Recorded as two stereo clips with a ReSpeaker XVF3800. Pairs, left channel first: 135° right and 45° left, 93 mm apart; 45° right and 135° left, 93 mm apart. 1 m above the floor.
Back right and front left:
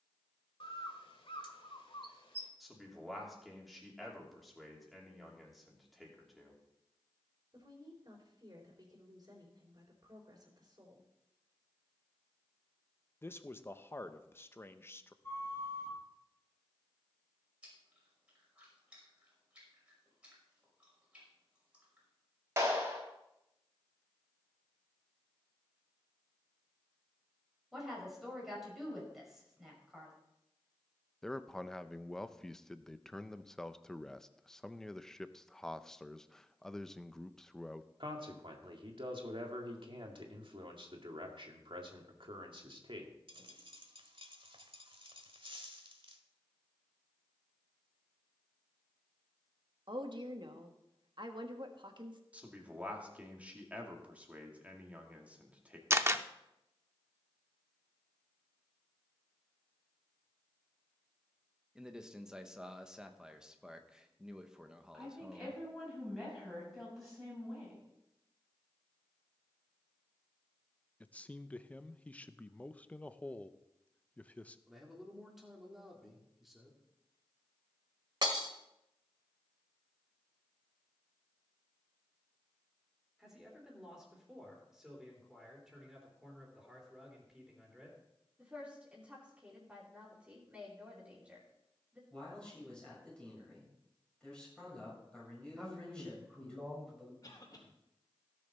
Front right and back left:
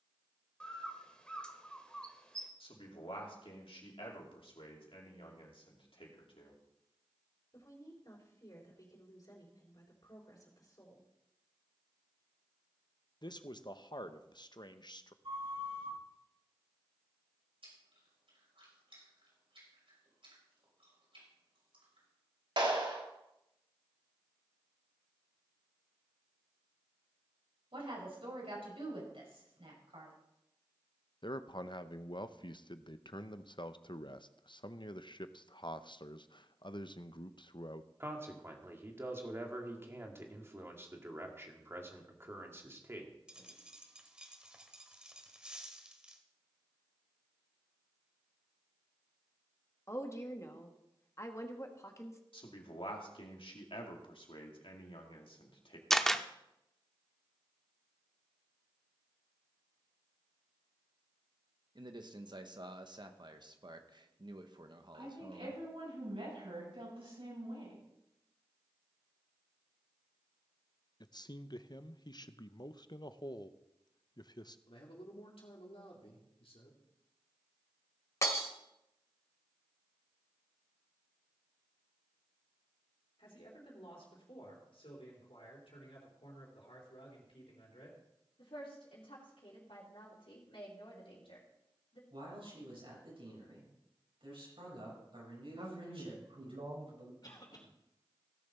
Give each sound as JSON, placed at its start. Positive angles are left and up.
{"t": 0.6, "sound": "a bird", "azimuth_deg": -125, "distance_m": 1.5}
{"t": 2.6, "sound": "a man speaking", "azimuth_deg": -45, "distance_m": 3.0}
{"t": 7.5, "sound": "a woman speaking", "azimuth_deg": 0, "distance_m": 4.0}
{"t": 13.2, "sound": "a man speaking", "azimuth_deg": -75, "distance_m": 0.7}
{"t": 15.2, "sound": "a flute", "azimuth_deg": 160, "distance_m": 6.0}
{"t": 17.6, "sound": "chewing", "azimuth_deg": 120, "distance_m": 5.5}
{"t": 22.6, "sound": "a clap", "azimuth_deg": 105, "distance_m": 4.0}
{"t": 27.7, "sound": "a woman speaking", "azimuth_deg": 130, "distance_m": 5.0}
{"t": 31.2, "sound": "a man speaking", "azimuth_deg": -50, "distance_m": 0.6}
{"t": 38.0, "sound": "a man speaking", "azimuth_deg": 70, "distance_m": 1.9}
{"t": 43.3, "sound": "a dropped coin", "azimuth_deg": 55, "distance_m": 1.5}
{"t": 49.9, "sound": "a woman speaking", "azimuth_deg": 10, "distance_m": 1.2}
{"t": 52.3, "sound": "a man speaking", "azimuth_deg": -30, "distance_m": 2.0}
{"t": 55.9, "sound": "a camera shutter", "azimuth_deg": 35, "distance_m": 0.6}
{"t": 61.8, "sound": "a man speaking", "azimuth_deg": 125, "distance_m": 1.1}
{"t": 64.9, "sound": "a woman speaking", "azimuth_deg": 135, "distance_m": 7.5}
{"t": 71.0, "sound": "a man speaking", "azimuth_deg": -65, "distance_m": 0.6}
{"t": 74.7, "sound": "a man speaking", "azimuth_deg": -45, "distance_m": 2.5}
{"t": 78.2, "sound": "breaking glass", "azimuth_deg": 10, "distance_m": 1.7}
{"t": 83.2, "sound": "a man speaking", "azimuth_deg": -40, "distance_m": 3.0}
{"t": 88.4, "sound": "a woman speaking", "azimuth_deg": -30, "distance_m": 3.0}
{"t": 92.1, "sound": "a man speaking", "azimuth_deg": 145, "distance_m": 6.5}
{"t": 95.6, "sound": "a man speaking", "azimuth_deg": 140, "distance_m": 5.5}
{"t": 97.2, "sound": "a cough", "azimuth_deg": -85, "distance_m": 4.0}